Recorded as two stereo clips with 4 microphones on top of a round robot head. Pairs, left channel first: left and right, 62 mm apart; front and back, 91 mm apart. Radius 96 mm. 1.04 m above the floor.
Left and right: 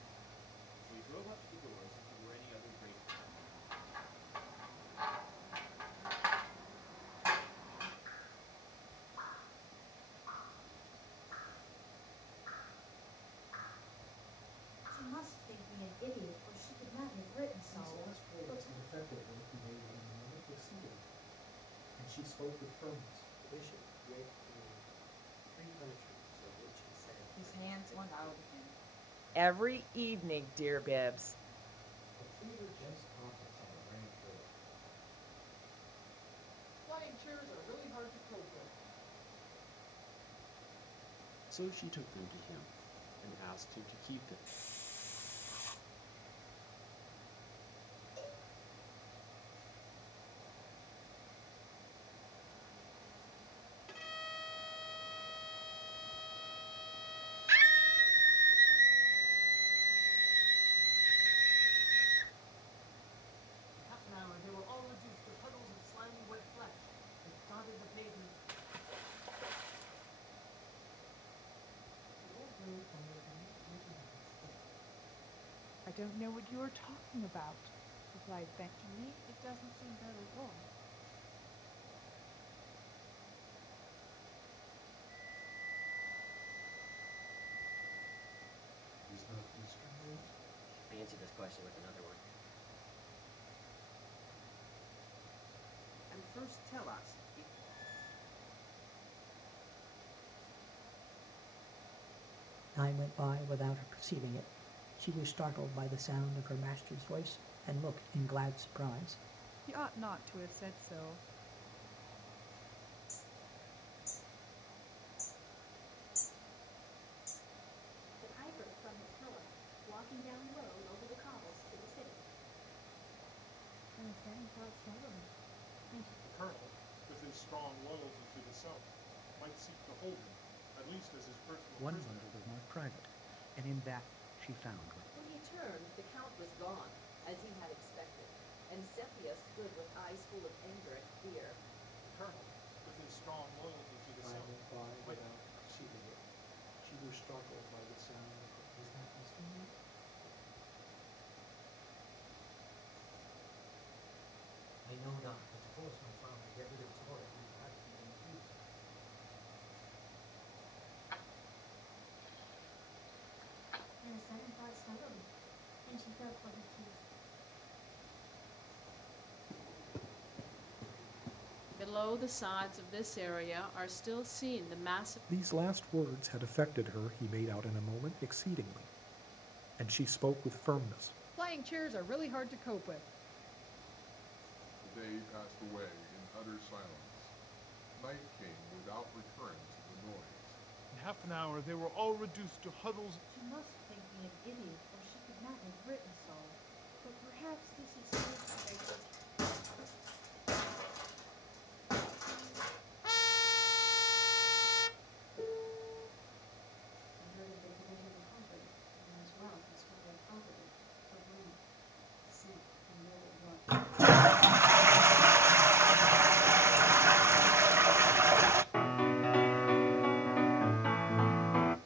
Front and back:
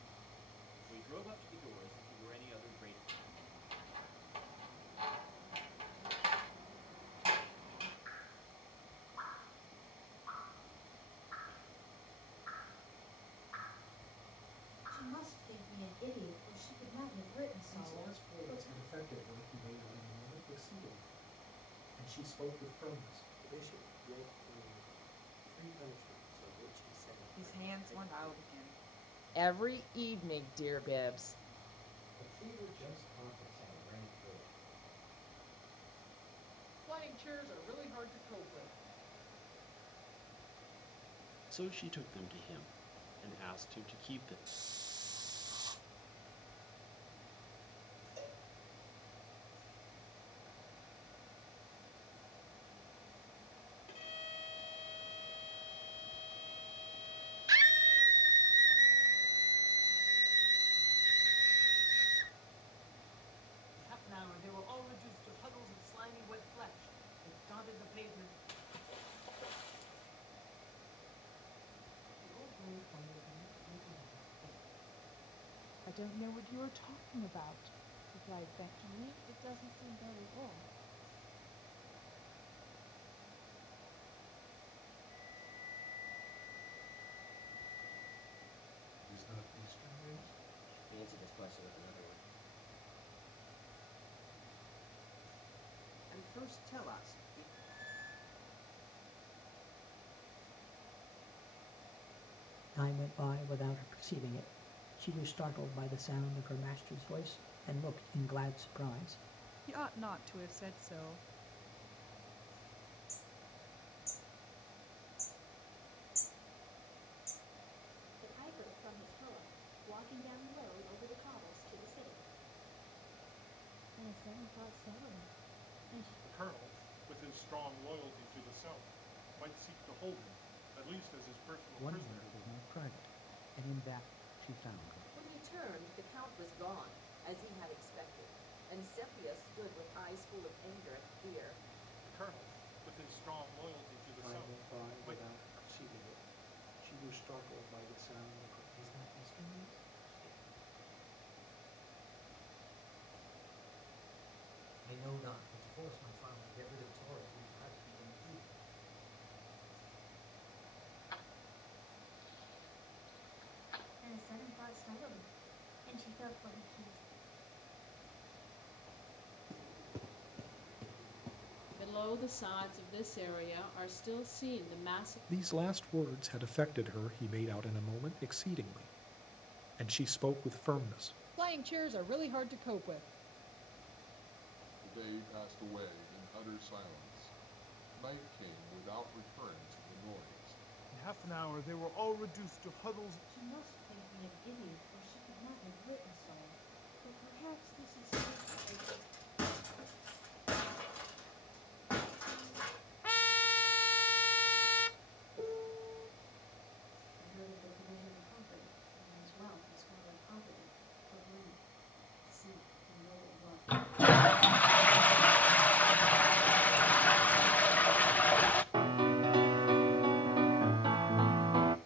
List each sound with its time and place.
0.9 s a man speaking: 105° left, 3.5 m
3.1 s scissors: 160° right, 1.0 m
8.1 s dripping: 65° left, 10 m
14.9 s a woman speaking: 45° left, 4 m
17.7 s a man speaking: 90° left, 7.5 m
23.4 s a man speaking: 125° left, 3 m
27.4 s a woman speaking: 115° left, 2.5 m
29.4 s a woman speaking: 40° right, 0.7 m
32.2 s a man speaking: 100° left, 6 m
36.9 s a woman speaking: 95° left, 4.5 m
41.5 s a man speaking: 80° left, 1.6 m
44.5 s a hiss: 145° left, 0.7 m
48.2 s a cowbell: 115° left, 3.5 m
53.9 s a violin: 5° left, 2.5 m
57.5 s a scream: 130° right, 1.5 m
63.8 s a man speaking: 95° left, 8 m
68.5 s a splash: 25° right, 1.7 m
72.2 s a woman speaking: 85° left, 5 m
75.9 s a woman speaking: 30° left, 1.0 m
78.8 s a woman speaking: 165° right, 1.4 m
85.1 s a flute: 30° right, 1.6 m
89.0 s a man speaking: 65° left, 6.5 m
90.9 s a man speaking: 10° left, 1.9 m
96.1 s a man speaking: 45° left, 2.5 m
97.5 s a squeak: 110° left, 1.4 m
102.8 s a man speaking: 55° right, 0.8 m
109.7 s a woman speaking: 110° right, 0.7 m
113.1 s hammering: 60° left, 8.5 m
118.2 s a woman speaking: 160° left, 3 m
124.0 s a woman speaking: 150° left, 1.7 m
126.2 s a man speaking: 110° left, 2.5 m
131.8 s a man speaking: 15° right, 0.8 m
135.2 s a woman speaking: 125° left, 3.5 m
142.1 s a man speaking: 110° left, 2.5 m
144.2 s a man speaking: 120° left, 3.5 m
148.7 s a man speaking: 90° left, 3.5 m
154.8 s a man speaking: 120° left, 4.5 m
161.1 s keys jangling: 50° left, 2.5 m
164.0 s a woman speaking: 105° left, 5.5 m
169.5 s footsteps: 150° left, 1.3 m; by 172.8 s 90° left, 3.5 m
171.8 s a woman speaking: straight ahead, 1.5 m
175.3 s a man speaking: 100° right, 0.6 m
181.4 s a woman speaking: 170° left, 0.6 m
184.8 s a man speaking: 160° left, 1.8 m
190.9 s a man speaking: 30° right, 0.7 m
193.3 s a woman speaking: 30° right, 2 m
198.1 s breaking glass: 70° left, 7 m
203.0 s a trumpet: 70° left, 0.7 m
205.4 s a piano: 150° left, 1.5 m
207.2 s a woman speaking: 65° left, 8 m
213.7 s a toilet flushing: 65° right, 0.6 m
218.7 s a piano: 160° left, 0.8 m